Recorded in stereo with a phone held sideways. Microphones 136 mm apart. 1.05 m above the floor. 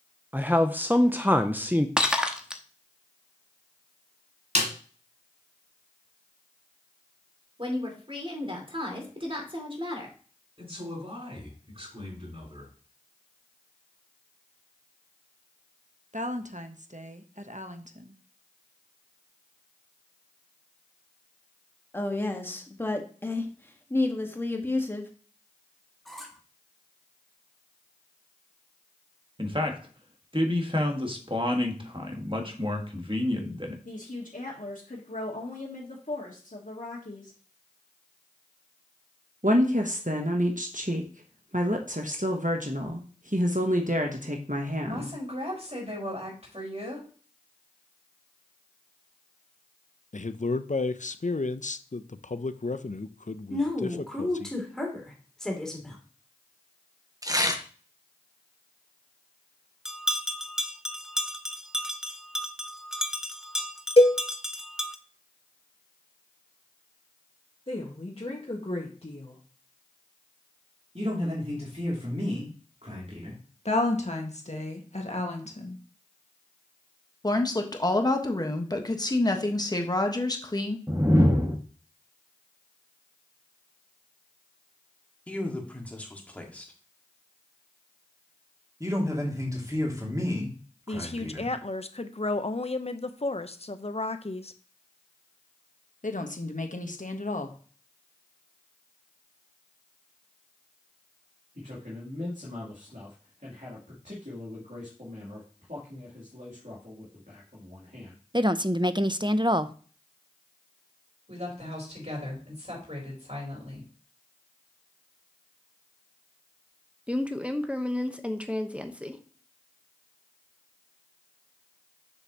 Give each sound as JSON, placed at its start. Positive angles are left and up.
{"t": 0.3, "sound": "a man speaking", "side_deg": -15, "distance_m": 0.5}
{"t": 2.0, "sound": "breaking glass", "side_deg": -5, "distance_m": 0.9}
{"t": 4.5, "sound": "a snare drum", "side_deg": -60, "distance_m": 1.7}
{"t": 7.6, "sound": "a woman speaking", "side_deg": -40, "distance_m": 2.5}
{"t": 10.6, "sound": "a man speaking", "side_deg": -45, "distance_m": 5.0}
{"t": 16.1, "sound": "a woman speaking", "side_deg": -65, "distance_m": 1.0}
{"t": 21.9, "sound": "a woman speaking", "side_deg": 15, "distance_m": 1.4}
{"t": 26.1, "sound": "a squeak", "side_deg": 0, "distance_m": 1.3}
{"t": 29.4, "sound": "a man speaking", "side_deg": -40, "distance_m": 1.6}
{"t": 33.9, "sound": "a woman speaking", "side_deg": 70, "distance_m": 1.7}
{"t": 39.4, "sound": "a woman speaking", "side_deg": -75, "distance_m": 0.9}
{"t": 44.9, "sound": "a woman speaking", "side_deg": -50, "distance_m": 4.5}
{"t": 50.1, "sound": "a man speaking", "side_deg": 65, "distance_m": 0.5}
{"t": 53.5, "sound": "a woman speaking", "side_deg": 5, "distance_m": 2.5}
{"t": 57.2, "sound": "tearing paper", "side_deg": -25, "distance_m": 0.9}
{"t": 59.9, "sound": "a bell", "side_deg": -5, "distance_m": 0.5}
{"t": 64.0, "sound": "a cowbell", "side_deg": 45, "distance_m": 0.9}
{"t": 67.7, "sound": "a woman speaking", "side_deg": 45, "distance_m": 1.5}
{"t": 71.0, "sound": "a man speaking", "side_deg": -50, "distance_m": 2.5}
{"t": 73.7, "sound": "a woman speaking", "side_deg": 55, "distance_m": 1.7}
{"t": 77.2, "sound": "a woman speaking", "side_deg": 30, "distance_m": 1.2}
{"t": 80.9, "sound": "a whoosh", "side_deg": -25, "distance_m": 1.4}
{"t": 85.3, "sound": "a man speaking", "side_deg": 10, "distance_m": 1.9}
{"t": 88.8, "sound": "a man speaking", "side_deg": -25, "distance_m": 2.5}
{"t": 90.9, "sound": "a woman speaking", "side_deg": 50, "distance_m": 0.7}
{"t": 96.0, "sound": "a woman speaking", "side_deg": 70, "distance_m": 1.1}
{"t": 101.5, "sound": "a man speaking", "side_deg": -70, "distance_m": 2.5}
{"t": 108.3, "sound": "a woman speaking", "side_deg": -35, "distance_m": 0.5}
{"t": 111.3, "sound": "a woman speaking", "side_deg": -55, "distance_m": 5.0}
{"t": 117.1, "sound": "a woman speaking", "side_deg": -10, "distance_m": 0.9}